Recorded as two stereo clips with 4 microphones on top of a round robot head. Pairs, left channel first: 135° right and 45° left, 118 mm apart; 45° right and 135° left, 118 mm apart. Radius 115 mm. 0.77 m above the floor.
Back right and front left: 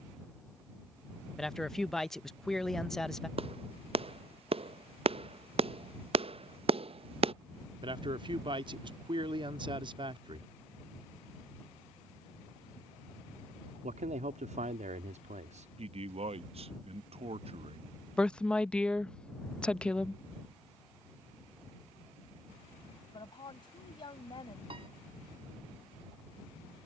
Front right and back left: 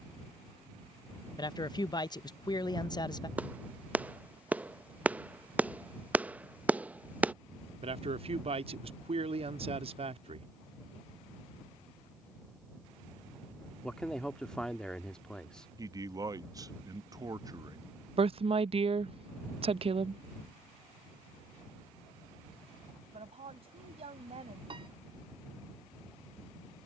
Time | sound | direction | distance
1.4 | a man speaking | 50° right | ?
3.4 | a clap | 55° left | ?
7.8 | a man speaking | 95° left | ?
13.8 | a man speaking | 35° left | ?
15.8 | a man speaking | 75° left | ?
18.2 | a woman speaking | 145° left | ?
23.1 | a woman speaking | 175° left | ?
24.7 | a piano | 90° left | ?